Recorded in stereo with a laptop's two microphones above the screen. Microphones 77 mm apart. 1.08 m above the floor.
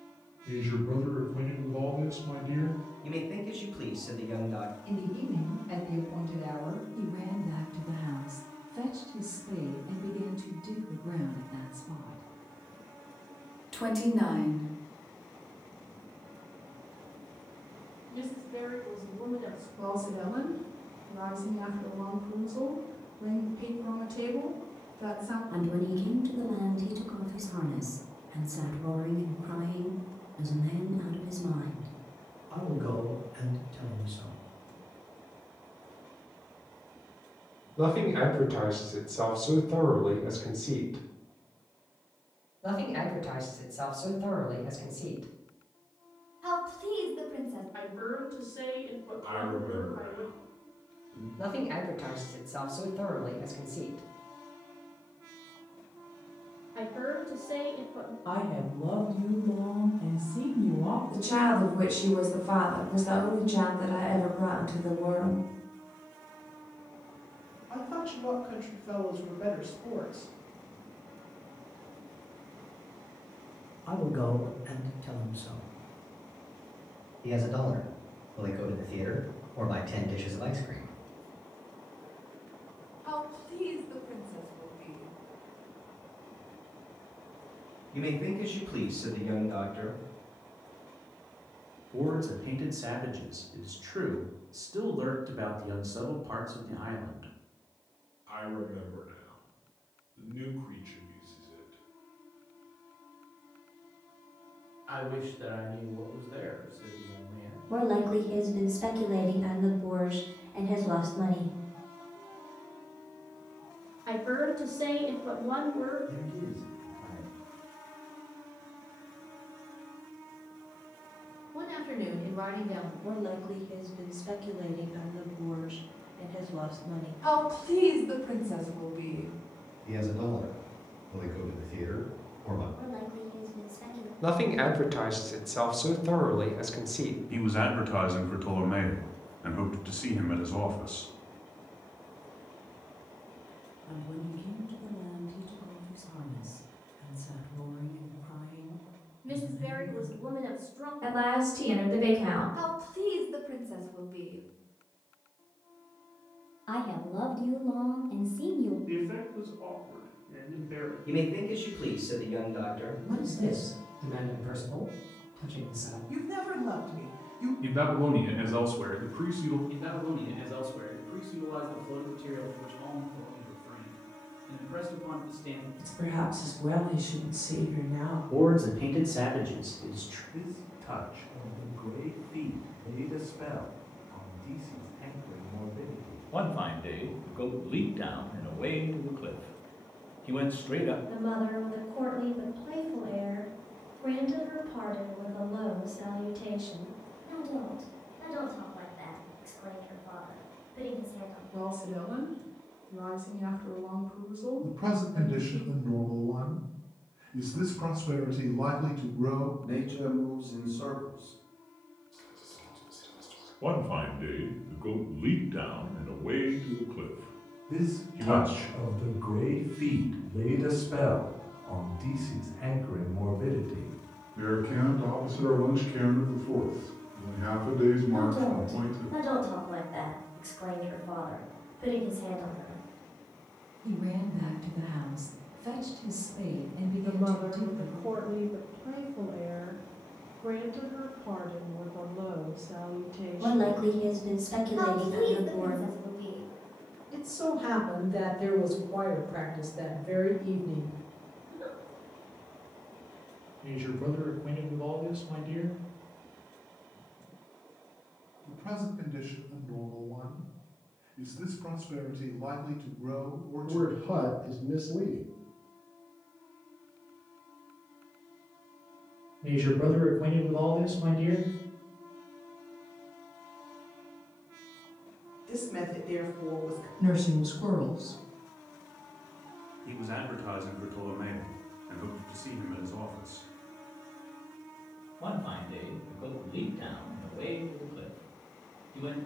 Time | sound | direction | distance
0.4 | a man speaking | 25° left (ahead or behind) | 1.4 m
3.0 | a man speaking | 5° right (ahead or behind) | 0.7 m
4.8 | a woman speaking | 20° left (ahead or behind) | 1.5 m
7.0 | a woman speaking | 80° right | 1.2 m
13.7 | a woman speaking | centre (ahead or behind) | 0.8 m
18.1 | a woman speaking | 50° left (ahead or behind) | 1.1 m
19.8 | a woman speaking | 70° right (ahead or behind) | 1.1 m
25.5 | a woman speaking | 45° right (ahead or behind) | 0.6 m
32.5 | a man speaking | centre (ahead or behind) | 1.4 m
37.8 | a man speaking | centre (ahead or behind) | 1.6 m
42.6 | a man speaking | 10° right (ahead or behind) | 1.9 m
46.4 | a woman speaking | 20° right (ahead or behind) | 1.7 m
47.7 | a woman speaking | 40° left (ahead or behind) | 1.4 m
49.2 | a man speaking | 65° right (ahead or behind) | 1.3 m
51.4 | a man speaking | 10° left (ahead or behind) | 0.5 m
56.8 | a woman speaking | 40° right (ahead or behind) | 0.9 m
58.2 | a woman speaking | 70° left (ahead or behind) | 0.6 m
61.1 | a woman speaking | 30° left (ahead or behind) | 1.0 m
67.7 | a woman speaking | 15° left (ahead or behind) | 0.8 m
73.9 | a man speaking | 30° left (ahead or behind) | 0.5 m
77.2 | a man speaking | 5° right (ahead or behind) | 1.8 m
83.0 | a woman speaking | 25° left (ahead or behind) | 0.6 m
87.9 | a man speaking | 25° left (ahead or behind) | 1.2 m
91.9 | a man speaking | 50° right (ahead or behind) | 0.6 m
98.3 | a man speaking | 60° right (ahead or behind) | 1.3 m
104.9 | a man speaking | 25° right (ahead or behind) | 1.0 m
107.7 | a woman speaking | 15° right (ahead or behind) | 1.3 m
114.1 | a woman speaking | 55° right (ahead or behind) | 0.9 m
116.1 | a man speaking | 15° right (ahead or behind) | 0.9 m
121.5 | a woman speaking | 35° right (ahead or behind) | 0.8 m
123.0 | a woman speaking | 10° right (ahead or behind) | 1.1 m
127.2 | a woman speaking | 40° left (ahead or behind) | 1.1 m
129.8 | a man speaking | 15° right (ahead or behind) | 1.7 m
132.7 | a woman speaking | 15° left (ahead or behind) | 0.6 m
134.2 | a man speaking | centre (ahead or behind) | 0.5 m
137.3 | a man speaking | 15° left (ahead or behind) | 0.6 m
143.9 | a woman speaking | 30° left (ahead or behind) | 0.5 m
149.2 | a woman speaking | 25° right (ahead or behind) | 0.6 m
151.0 | a woman speaking | 55° right (ahead or behind) | 1.1 m
152.5 | a woman speaking | 40° right (ahead or behind) | 0.8 m
156.7 | a woman speaking | 65° left (ahead or behind) | 0.7 m
158.8 | a man speaking | 25° right (ahead or behind) | 1.3 m
161.1 | a man speaking | 20° left (ahead or behind) | 0.8 m
163.0 | a man speaking | 5° left (ahead or behind) | 1.0 m
166.1 | a woman speaking | 30° right (ahead or behind) | 0.7 m
167.6 | a man speaking | 50° right (ahead or behind) | 0.5 m
169.7 | a man speaking | 25° right (ahead or behind) | 1.3 m
175.8 | a woman speaking | 70° right (ahead or behind) | 1.4 m
178.3 | a man speaking | 30° right (ahead or behind) | 1.1 m
180.3 | a man speaking | 30° right (ahead or behind) | 1.3 m
186.3 | a man speaking | 20° left (ahead or behind) | 0.5 m
191.0 | a woman speaking | 5° right (ahead or behind) | 1.8 m
197.2 | a woman speaking | 35° left (ahead or behind) | 1.2 m
201.5 | a woman speaking | 20° right (ahead or behind) | 0.8 m
204.6 | a man speaking | 70° right (ahead or behind) | 0.6 m
209.6 | a man speaking | 45° left (ahead or behind) | 1.0 m
212.1 | whispering | 5° left (ahead or behind) | 0.7 m
213.6 | a man speaking | 25° right (ahead or behind) | 0.7 m
217.7 | a man speaking | centre (ahead or behind) | 0.8 m
224.3 | a man speaking | 65° right (ahead or behind) | 1.1 m
228.1 | a woman speaking | 35° left (ahead or behind) | 1.6 m
233.8 | a woman speaking | 55° right (ahead or behind) | 0.9 m
237.0 | a woman speaking | 35° right (ahead or behind) | 1.0 m
243.4 | a woman speaking | centre (ahead or behind) | 1.6 m
244.8 | a woman speaking | 50° right (ahead or behind) | 1.2 m
247.1 | a woman speaking | 5° left (ahead or behind) | 1.6 m
251.4 | a giggle | 30° right (ahead or behind) | 1.3 m
253.6 | a man speaking | 10° right (ahead or behind) | 0.7 m
258.4 | a man speaking | 25° right (ahead or behind) | 0.6 m
263.7 | a man speaking | 15° right (ahead or behind) | 0.7 m
269.4 | a man speaking | 10° right (ahead or behind) | 1.1 m
275.5 | a woman speaking | 10° left (ahead or behind) | 1.5 m
277.0 | a woman speaking | 10° right (ahead or behind) | 2.0 m
279.9 | a man speaking | 40° right (ahead or behind) | 0.6 m
285.2 | a man speaking | 45° left (ahead or behind) | 1.2 m